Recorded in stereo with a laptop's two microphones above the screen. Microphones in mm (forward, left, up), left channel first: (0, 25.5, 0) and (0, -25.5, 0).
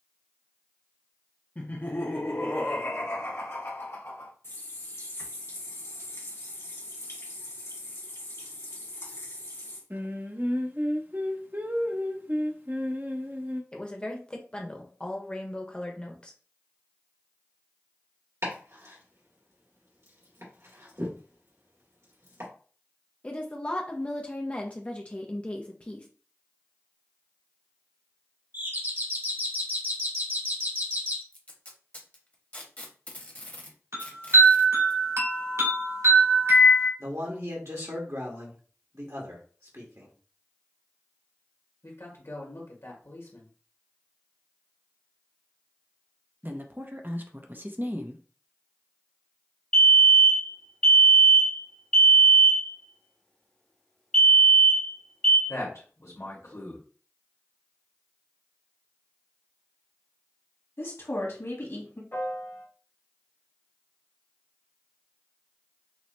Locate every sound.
1.6 s laughter: 30° left (ahead or behind), 0.8 m; by 4.3 s 70° left (ahead or behind), 1.9 m
4.4 s a running tap: 65° left (ahead or behind), 2 m
9.9 s singing: 45° right (ahead or behind), 0.6 m
13.7 s a woman speaking: 20° left (ahead or behind), 1.1 m
18.4 s chopping: 70° right (ahead or behind), 2.5 m
23.2 s a woman speaking: 25° left (ahead or behind), 0.6 m
28.5 s a doorbell: 50° right (ahead or behind), 2 m
31.3 s tape being pulled: 30° left (ahead or behind), 0.8 m
33.9 s a chime: 80° right, 1.9 m
37.0 s a man speaking: 75° right (ahead or behind), 1.5 m
41.8 s a man speaking: 65° left (ahead or behind), 1.8 m
46.4 s a woman speaking: 40° right (ahead or behind), 0.6 m
49.7 s a fire alarm: 20° left (ahead or behind), 1.4 m
55.5 s a man speaking: 70° left (ahead or behind), 1.8 m
60.8 s a woman speaking: 60° left (ahead or behind), 2 m
62.1 s a piano: 55° left (ahead or behind), 1.5 m